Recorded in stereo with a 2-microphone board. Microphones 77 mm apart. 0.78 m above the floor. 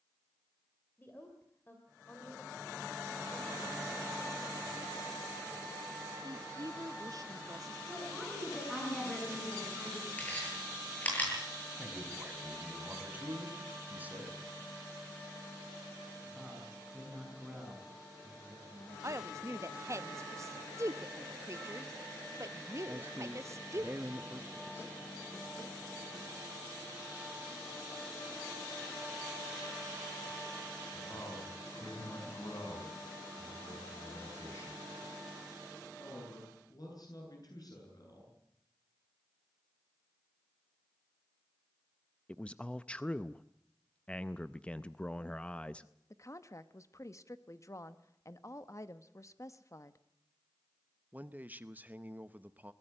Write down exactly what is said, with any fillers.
The oat um, oriented and fewer wishing processes. I never experienced it. I did work with your mother too, he said. Bob could not growl. He I always recognized. knew that hens were stupid little creatures, but you are kind of Actually, they're stupid. in the first place. Bob could not growl, he recognized their shape. However, let's not be too sentimental. It was all true. Anger began to grow in her eyes. The contract was pretty strictly drawn, and all items were specified. One day she was hanging over the pond.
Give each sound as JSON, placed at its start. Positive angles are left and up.
{"t": 1.0, "sound": "a woman speaking", "side_deg": 25, "distance_m": 2.5}
{"t": 6.2, "sound": "a woman speaking", "side_deg": -50, "distance_m": 1.3}
{"t": 7.9, "sound": "a woman speaking", "side_deg": 5, "distance_m": 9.5}
{"t": 10.2, "sound": "chewing", "side_deg": 20, "distance_m": 9.5}
{"t": 11.8, "sound": "a man speaking", "side_deg": -20, "distance_m": 5.0}
{"t": 16.2, "sound": "a man speaking", "side_deg": -5, "distance_m": 7.5}
{"t": 19.0, "sound": "a woman speaking", "side_deg": -40, "distance_m": 0.6}
{"t": 22.9, "sound": "a man speaking", "side_deg": -25, "distance_m": 1.0}
{"t": 30.9, "sound": "a man speaking", "side_deg": 40, "distance_m": 7.5}
{"t": 36.0, "sound": "a man speaking", "side_deg": 55, "distance_m": 9.5}
{"t": 42.3, "sound": "a man speaking", "side_deg": 15, "distance_m": 0.5}
{"t": 46.1, "sound": "a woman speaking", "side_deg": 45, "distance_m": 1.0}
{"t": 51.1, "sound": "a man speaking", "side_deg": -20, "distance_m": 0.8}